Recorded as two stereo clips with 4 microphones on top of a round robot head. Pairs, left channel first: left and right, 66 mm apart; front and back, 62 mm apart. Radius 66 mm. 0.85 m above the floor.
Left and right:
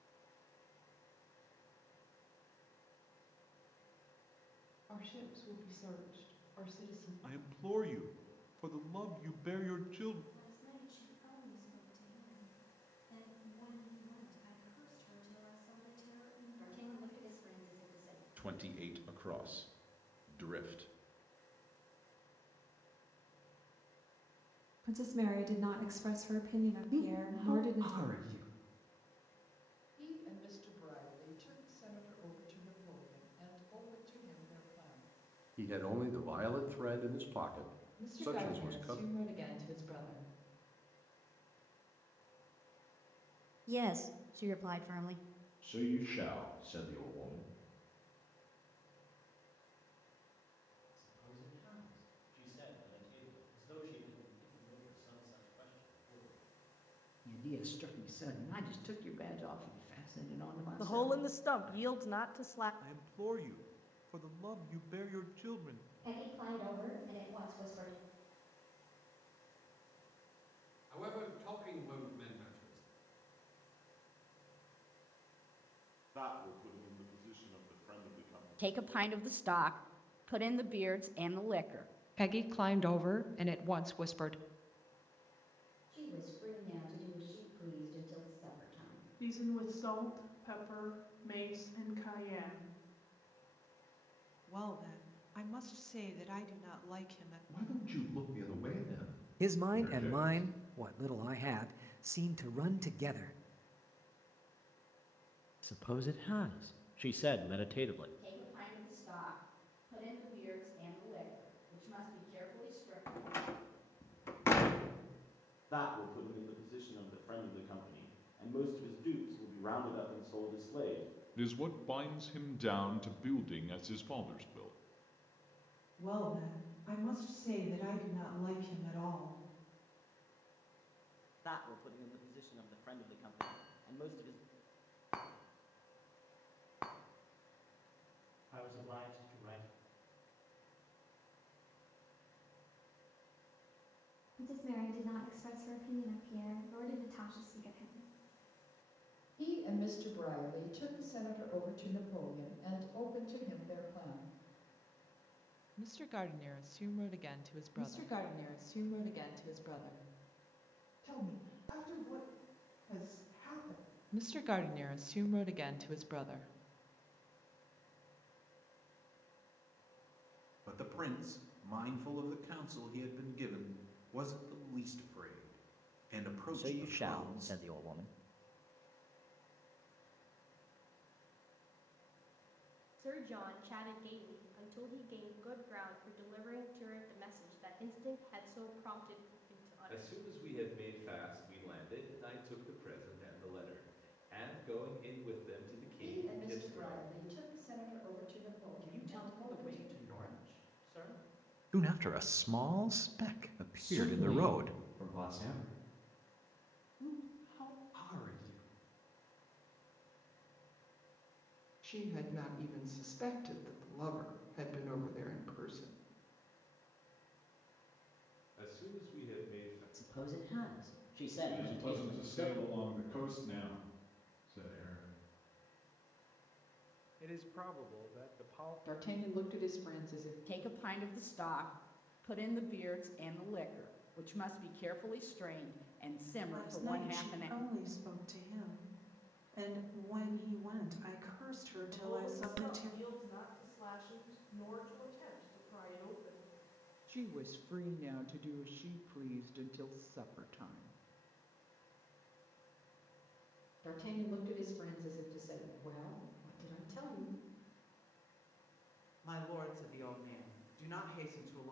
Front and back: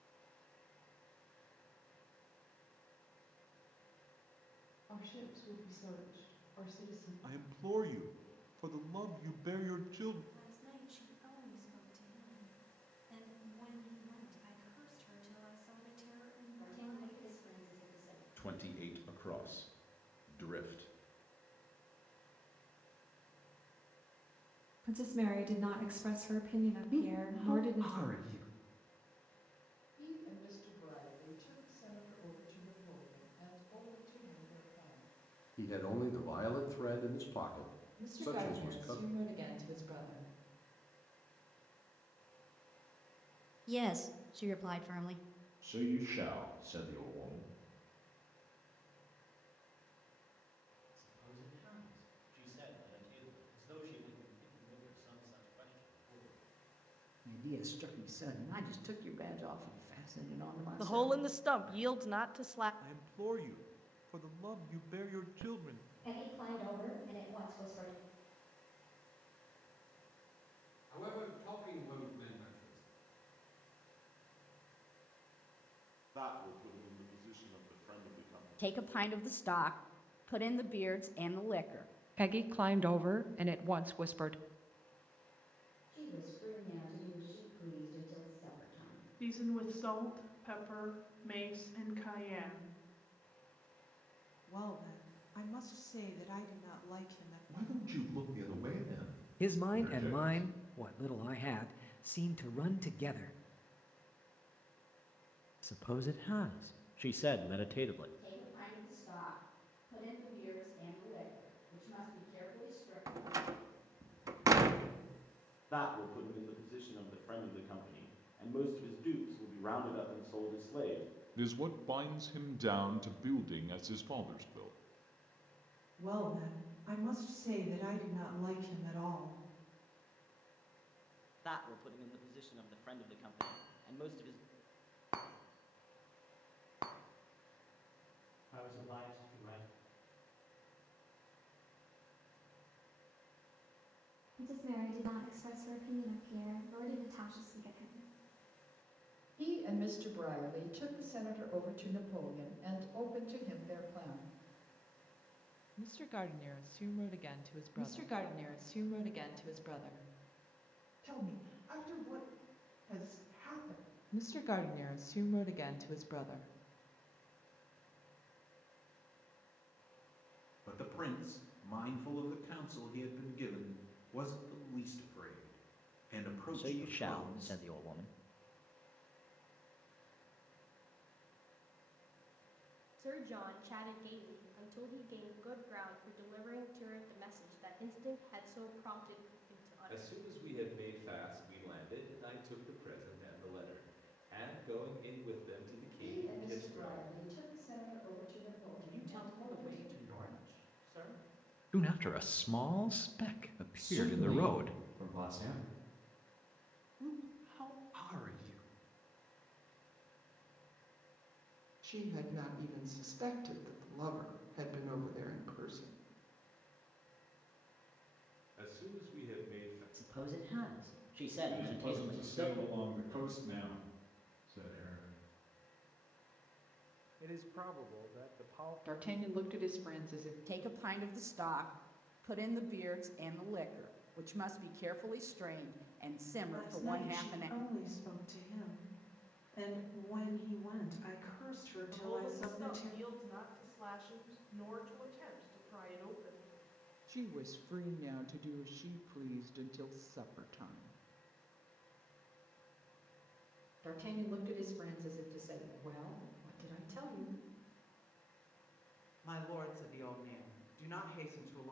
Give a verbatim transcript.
Our ships will be searched. Our citizens. I implore you, for the love you bear your children. Last night she only spoke to him. And when he went, I cursed her till I saw the terror in her eyes. twenty-eight across. Drift. Princess Mary did not express her opinion of Pierre, nor did How are you? He and Mister Bradley took the senator over to Napoleon and forwarded to him their plan. He had only the violet thread in his pocket. Mister Gardner soon wrote again to his brother. Yes, she replied firmly. So you shall, said the old woman. Suppose it comes, she said at a table, as though she had been thinking over some such question before. The idea struck me sudden. I just took your badge off and fastened it onto myself. The hole in the stump yields not to slap. I implore you, for the love you bear your children. Peggy climbed over and at once whispered. However, talking won't mend matters. That will put him in the position of the friend of the couple. Take a pint of the stock, put in the beards and the liquor. Peggy climbed over and at once whispered. She was free now to do as she pleased until supper time. Season with salt, pepper, mace, and cayenne. Well then, I must say that I do not like him at all. Why don't you look the other way then? His mind and mine, what little I have, seemed to run together. Suppose it has, she said meditatively. Take a pint of the stock, put in the beards and the liquor, which must be carefully stirred. That will put him in the position of the friend of the company, and most of his dupes will be rounded up and sold as slaves. It is what binds him down to building as his fathers built. Well then, I must say that I do not like him at all. That will put him in the position of the friend of the company, and most of his... I was obliged to write. Princess Mary did not express her opinion of Pierre, nor did Natasha speak of him. He and Mister Brierly took the senator over to Napoleon and opened to him their plan. Mister Gardiner soon wrote again to his brother. Mister Gardiner soon wrote again to his brother. Tell me, after what has happened? Mister Gardiner soon wrote again to his brother. But the prince, mindful of the counsel he had been given, wasn't the least afraid, and approached. So you shall, said the old woman. Sir John chatted gaily until he gained good ground for delivering Tyrwhitt the message that instinct had so prompted him to utter. As soon as we had made fast, we landed, and I took the present and the letter, and going in with them to the king, he and Mister Brierly took the senator over to Napoleon. Can you tell me the way to Norwich, sir? Soon after, a small speck appeared Certainly in the road. From Glasshammer. How are you? She had not even suspected that the lover had been over there in person. As soon as we had made fast. Suppose it has, she said. It is pleasant to sail along the coast now, said Aaron. It is probable that the Paul... D'Artagnan looked at his friends as if... Take a pint of the stock, put in the beards and the liquor, which must be carefully strained and simmer for one half an hour. Last night she only spoke to him, and when he went, I cursed her till I saw the tear... yields not to slashings, nor to attempts to pry it open. She was free now to do as she pleased until supper time. D'Artagnan looked at his friends as if to say, well, what did I tell you? My lord, said the old man, do not hasten to alarm.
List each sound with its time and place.
4.9 s a woman speaking: 20° left, 4.5 m; by 7.1 s 15° left, 3.5 m
7.2 s a man speaking: 170° right, 0.8 m
10.3 s a woman speaking: 100° left, 6 m
16.6 s a woman speaking: 25° right, 4.5 m
18.4 s a man speaking: 35° right, 1.3 m
24.8 s a woman speaking: 115° right, 1.4 m
26.9 s a man speaking: 90° right, 0.9 m
30.0 s a woman speaking: straight ahead, 4 m
35.6 s a man speaking: 35° right, 1.5 m
38.0 s a woman speaking: straight behind, 3 m
43.7 s a woman speaking: 95° right, 0.8 m
45.6 s a man speaking: 155° left, 1.8 m
51.0 s a man speaking: 135° left, 5 m
57.2 s a man speaking: 155° left, 1.8 m
60.8 s a woman speaking: 110° left, 0.6 m
62.8 s a man speaking: 135° right, 0.7 m
66.0 s a woman speaking: 60° right, 3.5 m
70.9 s a man speaking: 10° right, 4 m
76.2 s a man speaking: 150° right, 1.8 m
78.6 s a woman speaking: 40° right, 0.6 m
82.2 s a woman speaking: 170° left, 0.6 m
85.9 s a woman speaking: 10° right, 3 m
89.2 s a woman speaking: 70° left, 1.9 m
94.5 s a woman speaking: 5° left, 1.4 m
97.5 s a man speaking: 160° left, 1.9 m
99.4 s a man speaking: 55° right, 0.6 m
105.6 s a man speaking: 35° left, 0.5 m
108.2 s a woman speaking: 25° right, 6.5 m
113.1 s a door slam: 145° left, 0.7 m
115.7 s a man speaking: 60° left, 1.7 m
121.4 s a man speaking: 170° left, 0.8 m
126.0 s a woman speaking: 150° left, 3.5 m
131.4 s a man speaking: 80° left, 1.1 m
133.4 s a chime: 170° right, 0.7 m
138.5 s a man speaking: 40° right, 6.5 m
144.4 s a woman speaking: 165° left, 1.7 m
149.4 s a woman speaking: 125° left, 4 m
155.8 s a woman speaking: 5° right, 0.6 m
157.8 s a woman speaking: 80° left, 1.5 m
161.0 s a woman speaking: 115° left, 4 m
164.1 s a woman speaking: 15° right, 0.9 m
170.7 s a man speaking: 50° right, 1.7 m
176.5 s a man speaking: 60° right, 0.7 m
183.0 s a woman speaking: 145° right, 1.7 m
189.9 s a man speaking: 160° right, 3 m
196.0 s a woman speaking: 20° right, 4.5 m
198.8 s a man speaking: 175° left, 4 m
201.7 s a man speaking: 60° right, 0.7 m
203.8 s a man speaking: 175° right, 3.5 m
207.0 s a man speaking: 105° left, 2.0 m
211.8 s a woman speaking: 175° left, 2 m
218.6 s a man speaking: 130° left, 2 m
219.9 s a man speaking: 125° left, 1.8 m
221.5 s a man speaking: 160° left, 4.5 m
227.2 s a man speaking: 170° right, 0.9 m
228.8 s a woman speaking: 115° left, 1.8 m
230.5 s a woman speaking: 150° left, 1.1 m
236.5 s a woman speaking: 55° right, 2 m
241.9 s a woman speaking: 95° left, 5 m
247.1 s a woman speaking: 145° right, 0.9 m
253.8 s a woman speaking: 130° left, 4 m
259.2 s a woman speaking: 50° left, 2.5 m